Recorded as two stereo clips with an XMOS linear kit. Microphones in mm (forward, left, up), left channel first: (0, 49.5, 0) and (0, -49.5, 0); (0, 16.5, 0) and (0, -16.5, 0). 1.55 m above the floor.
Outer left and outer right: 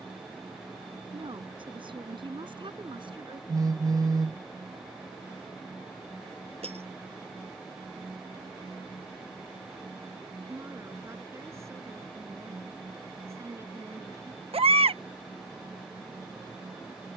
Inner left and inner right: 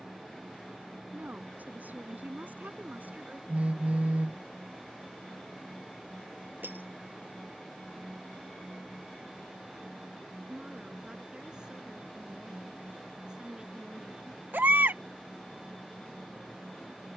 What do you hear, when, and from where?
1.1 s a woman speaking: 55° right (ahead or behind)
3.5 s a phone buzzing: 40° right (ahead or behind)
6.6 s breaking glass: 85° right
10.5 s a woman speaking: 30° right (ahead or behind)
14.5 s a baby crying: 75° right (ahead or behind)